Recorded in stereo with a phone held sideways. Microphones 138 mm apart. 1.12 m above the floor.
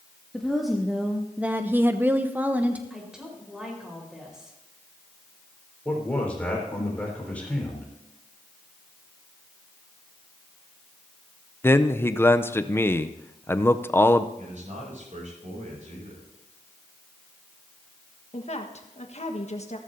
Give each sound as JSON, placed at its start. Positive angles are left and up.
{"t": 0.3, "sound": "a woman speaking", "side_deg": 0, "distance_m": 1.7}
{"t": 2.9, "sound": "a woman speaking", "side_deg": -5, "distance_m": 4.5}
{"t": 5.8, "sound": "a man speaking", "side_deg": 10, "distance_m": 4.5}
{"t": 11.6, "sound": "a man speaking", "side_deg": 15, "distance_m": 0.5}
{"t": 14.4, "sound": "a man speaking", "side_deg": -60, "distance_m": 7.5}
{"t": 18.3, "sound": "a woman speaking", "side_deg": 50, "distance_m": 1.4}